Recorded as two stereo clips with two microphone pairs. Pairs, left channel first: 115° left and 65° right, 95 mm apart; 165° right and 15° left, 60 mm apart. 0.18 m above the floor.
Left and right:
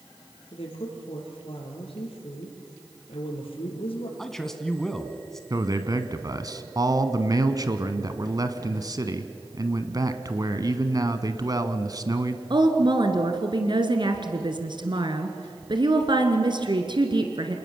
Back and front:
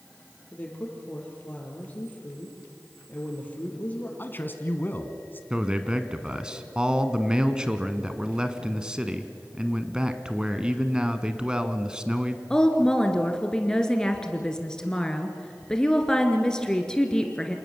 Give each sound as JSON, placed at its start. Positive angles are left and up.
{"t": 0.5, "sound": "a woman speaking", "azimuth_deg": 130, "distance_m": 5.0}
{"t": 4.2, "sound": "a man speaking", "azimuth_deg": -160, "distance_m": 1.5}
{"t": 5.5, "sound": "a man speaking", "azimuth_deg": -55, "distance_m": 1.4}
{"t": 12.5, "sound": "a woman speaking", "azimuth_deg": -90, "distance_m": 2.5}